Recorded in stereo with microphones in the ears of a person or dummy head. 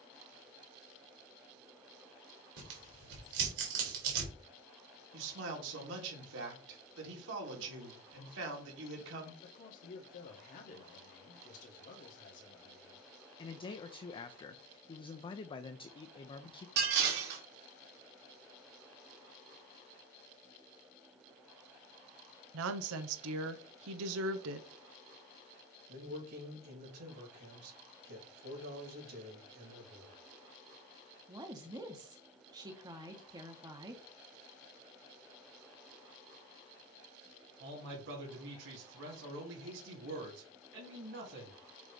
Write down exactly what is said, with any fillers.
You smiled so much, in fact, that he followed you and found that you had come... Of course, the dear Philip had it already, just as Ruggles has it already. In a day or two after, he was invited by them to eat a barbecue... Nonsense, dear. He deserved it. Men working in the timber camps get four dollars a day and their board. What is this? She cried, terrified. All my brother Dimitri's threats are only hasty words, and mean nothing.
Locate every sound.
2.6 s tearing paper: 70° right (ahead or behind), 2.5 m
5.1 s a man speaking: 70° right (ahead or behind), 2 m
9.4 s a man speaking: 50° left (ahead or behind), 1.6 m
13.4 s a man speaking: 25° left (ahead or behind), 0.6 m
16.8 s dishes clattering: 65° right (ahead or behind), 2 m
22.5 s a woman speaking: 75° right (ahead or behind), 0.7 m
25.9 s a man speaking: 65° right (ahead or behind), 3 m
31.3 s a woman speaking: 20° right (ahead or behind), 1.1 m
37.6 s a man speaking: 70° right (ahead or behind), 3 m